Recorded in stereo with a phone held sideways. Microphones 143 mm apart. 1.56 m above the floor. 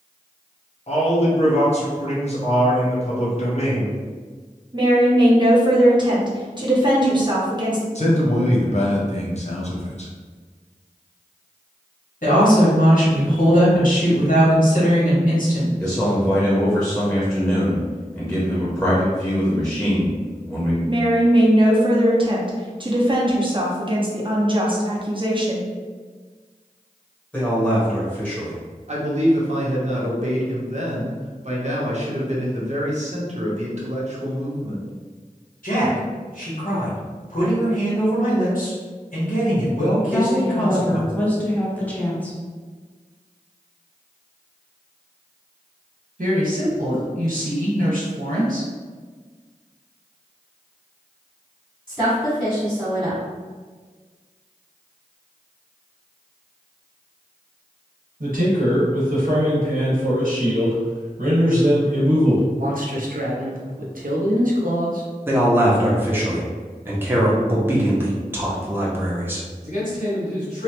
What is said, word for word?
All Libra Vox recordings are in the public domain. Mary made no further attempt to defend herself against. Simply the bad thing sounds offensive. They also admonish me to hold up and shoot without considering an instant. Guess I'll invite him over some afternoon and give him a private view of the machine when we... Mary made no further attempt to defend herself against the unjust accusation. They all laughed artificially. I believe if I had not obeyed him then, by now I should have been in the very center of the intellectual movement. Jack, she cried, putting her hand over my lips and getting it well kissed in concert was to have the chance. Very simple, you see, Nurse Florence. Stuff the fish and sew it up. The tinker, with the frying pan for a shield, renders them immovable. Monstrous dragon, with Tilda in his claws. They all laughed artificially, and Carol obediently taught the libraries. It's against him his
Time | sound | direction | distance
0.9 | a man speaking | 50° left (ahead or behind) | 0.8 m
4.7 | a woman speaking | 35° right (ahead or behind) | 0.8 m
8.0 | a man speaking | 50° left (ahead or behind) | 0.7 m
12.2 | a woman speaking | 70° left (ahead or behind) | 1.4 m
15.8 | a man speaking | 5° left (ahead or behind) | 0.7 m
20.9 | a woman speaking | 35° right (ahead or behind) | 0.6 m
27.3 | a man speaking | 15° left (ahead or behind) | 1.2 m
28.9 | a man speaking | 55° right (ahead or behind) | 0.7 m
35.6 | a man speaking | 75° left (ahead or behind) | 1.2 m
40.1 | a woman speaking | 10° left (ahead or behind) | 0.7 m
46.2 | a woman speaking | 75° right (ahead or behind) | 1.2 m
51.9 | a woman speaking | 10° right (ahead or behind) | 1.0 m
58.2 | a man speaking | 80° right | 1.2 m
62.5 | a man speaking | 75° right (ahead or behind) | 0.6 m
65.3 | a man speaking | 15° right (ahead or behind) | 0.5 m
69.6 | a man speaking | 60° left (ahead or behind) | 1.6 m